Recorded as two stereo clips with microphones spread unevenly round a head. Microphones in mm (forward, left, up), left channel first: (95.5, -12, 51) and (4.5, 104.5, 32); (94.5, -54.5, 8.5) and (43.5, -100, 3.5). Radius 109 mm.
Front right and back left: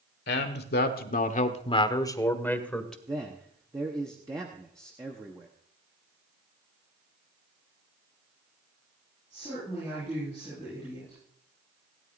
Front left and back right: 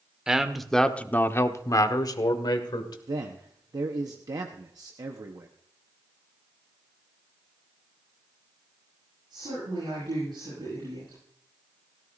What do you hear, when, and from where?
0.3 s a man speaking: 60° right, 1.4 m; by 3.0 s 35° left, 1.9 m
3.1 s a man speaking: 155° right, 0.7 m
9.3 s a woman speaking: 155° right, 8.5 m